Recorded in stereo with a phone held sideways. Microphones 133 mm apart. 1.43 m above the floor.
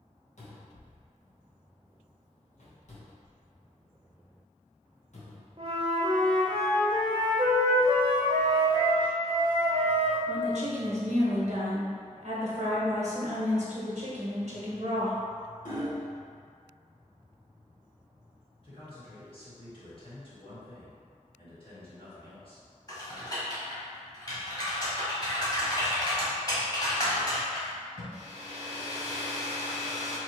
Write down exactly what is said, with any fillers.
When the chicken is nearly done, add the fried rice and onions to the chicken and chicken broth. To concentrate is simply to attend to one thing and attend to nothing else.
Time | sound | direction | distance
0.4 | a cupboard door | 60° left (ahead or behind) | 1.1 m
5.6 | a flute | 35° right (ahead or behind) | 0.8 m
10.3 | a woman speaking | 55° right (ahead or behind) | 1.3 m
15.7 | hammering | 75° left (ahead or behind) | 1.1 m
18.6 | a man speaking | 45° left (ahead or behind) | 1.9 m
22.9 | typing on a keyboard | 30° left (ahead or behind) | 1.4 m
28.1 | a hair dryer | 55° right (ahead or behind) | 0.8 m